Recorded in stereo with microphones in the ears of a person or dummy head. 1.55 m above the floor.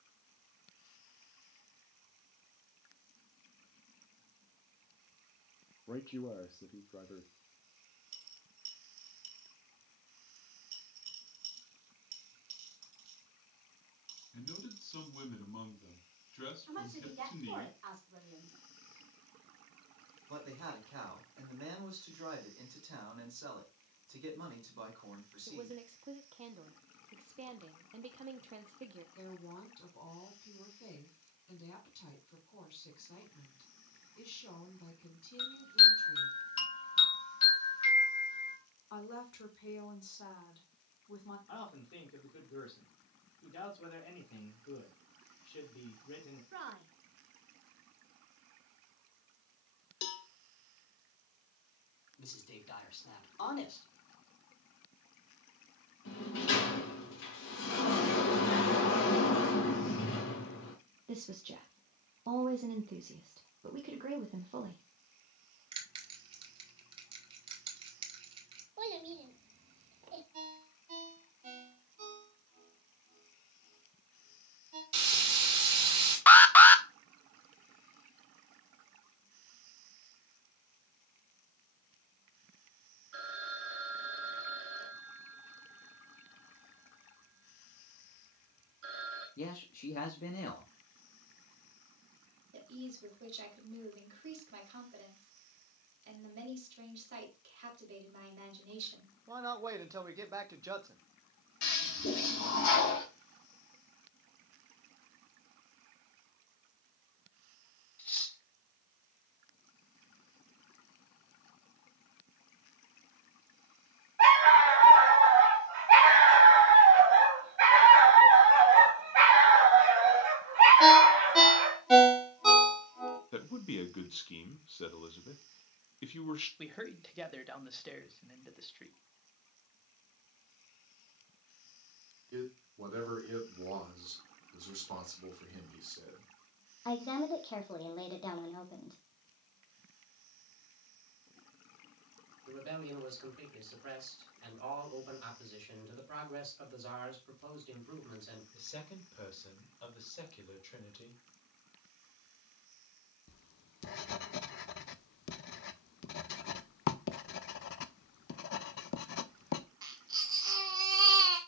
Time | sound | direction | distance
5.9 | a man speaking | 20° left (ahead or behind) | 0.7 m
8.1 | a dropped coin | 50° right (ahead or behind) | 4 m
14.3 | a man speaking | 70° left (ahead or behind) | 4.5 m
16.7 | a woman speaking | 70° right (ahead or behind) | 3 m
20.3 | a man speaking | 75° right (ahead or behind) | 3.5 m
25.5 | a woman speaking | 35° right (ahead or behind) | 0.9 m
29.1 | a woman speaking | 55° left (ahead or behind) | 3.5 m
35.4 | a chime | 30° left (ahead or behind) | 2.5 m
38.9 | a woman speaking | 65° left (ahead or behind) | 2 m
41.5 | a man speaking | 70° left (ahead or behind) | 2 m
46.5 | a woman speaking | 65° right (ahead or behind) | 1.3 m
50.0 | a cowbell | 60° left (ahead or behind) | 0.5 m
52.2 | a man speaking | 75° left (ahead or behind) | 4 m
56.0 | a sliding door | 70° left (ahead or behind) | 2.0 m
61.1 | a woman speaking | 45° right (ahead or behind) | 0.8 m
65.7 | a bell | 30° right (ahead or behind) | 1.5 m
68.8 | a child speaking | 45° right (ahead or behind) | 1.0 m
70.3 | a ringtone | 45° right (ahead or behind) | 1.9 m
74.9 | frying | 35° right (ahead or behind) | 3 m
76.3 | an alarm | 15° left (ahead or behind) | 0.5 m
83.1 | a phone ringing | 70° right (ahead or behind) | 3 m
89.4 | a man speaking | 45° left (ahead or behind) | 1.0 m
92.5 | a woman speaking | 60° right (ahead or behind) | 3.5 m
99.3 | a man speaking | 15° right (ahead or behind) | 0.7 m
101.6 | a toilet flushing | 70° left (ahead or behind) | 3 m
108.0 | cutlery clinking | 10° left (ahead or behind) | 2.0 m
114.2 | a dog barking | 60° right (ahead or behind) | 2.5 m
120.8 | a ringtone | 5° right (ahead or behind) | 1.7 m
123.3 | a man speaking | 35° left (ahead or behind) | 0.9 m
126.6 | a man speaking | centre (ahead or behind) | 1.0 m
132.3 | a man speaking | 80° right | 3 m
136.8 | a woman speaking | 25° left (ahead or behind) | 1.3 m
142.5 | a man speaking | 85° right | 3.5 m
148.5 | a man speaking | 40° left (ahead or behind) | 2.5 m
153.3 | writing | 60° left (ahead or behind) | 0.5 m
159.8 | a baby crying | 20° right (ahead or behind) | 0.7 m